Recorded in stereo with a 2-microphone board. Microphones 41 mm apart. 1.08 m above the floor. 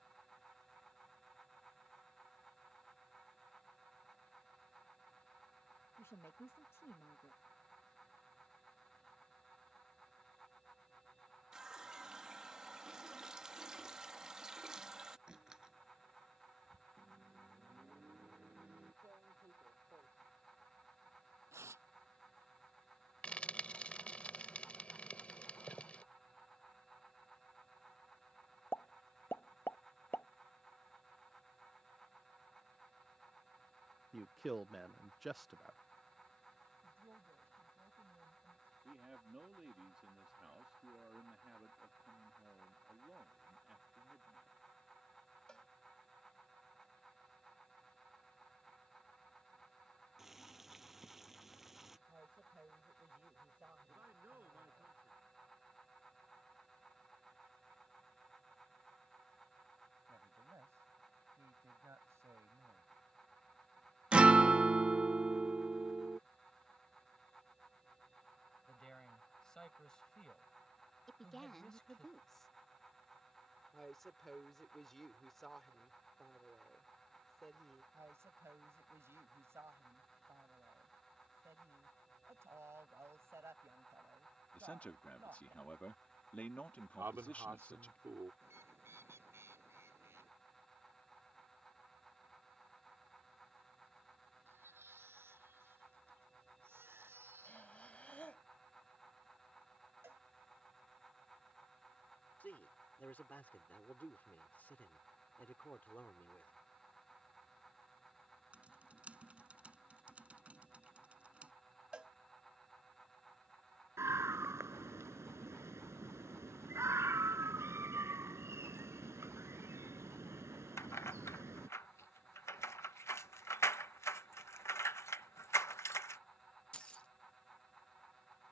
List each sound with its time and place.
6.0 s a woman speaking: 65° left (ahead or behind)
11.5 s a running tap: 15° right (ahead or behind)
15.3 s a door slam: 15° right (ahead or behind)
17.0 s a microwave: 30° right (ahead or behind)
19.0 s tearing paper: 80° right
23.2 s frying: 30° left (ahead or behind)
28.7 s a pop: 50° left (ahead or behind)
34.1 s a man speaking: centre (ahead or behind)
36.8 s a woman speaking: 50° right (ahead or behind)
38.8 s a man speaking: 15° right (ahead or behind)
45.5 s a cowbell: 15° left (ahead or behind)
50.2 s boiling: 5° right (ahead or behind)
52.1 s a woman speaking: 30° right (ahead or behind)
53.9 s a man speaking: 45° right (ahead or behind)
60.1 s a man speaking: 85° right
64.1 s a guitar: 25° right (ahead or behind)
68.7 s a man speaking: 15° left (ahead or behind)
71.1 s a woman speaking: 5° left (ahead or behind)
73.7 s a woman speaking: 5° left (ahead or behind)
77.9 s a woman speaking: 70° right (ahead or behind)
84.5 s a man speaking: 30° left (ahead or behind)
87.0 s a man speaking: 65° right (ahead or behind)
88.4 s a bird: 65° right (ahead or behind)
94.5 s a baby crying: 55° right (ahead or behind)
97.5 s breathing: 30° left (ahead or behind)
100.0 s a cowbell: 55° right (ahead or behind)
102.4 s a man speaking: 40° left (ahead or behind)
108.5 s typing on a keyboard: 30° right (ahead or behind)
111.9 s a cowbell: 25° right (ahead or behind)
114.0 s a scream: 80° right
120.8 s keys jangling: 80° left
126.7 s keys jangling: 25° left (ahead or behind)